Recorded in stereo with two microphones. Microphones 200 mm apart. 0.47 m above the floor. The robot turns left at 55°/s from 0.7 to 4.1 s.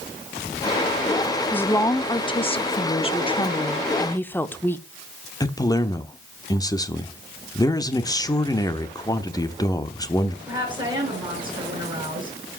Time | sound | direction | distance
1.5 | a woman speaking | 10° left (ahead or behind) | 0.8 m
5.4 | a man speaking | 20° left (ahead or behind) | 1.0 m
10.5 | a woman speaking | 25° right (ahead or behind) | 6 m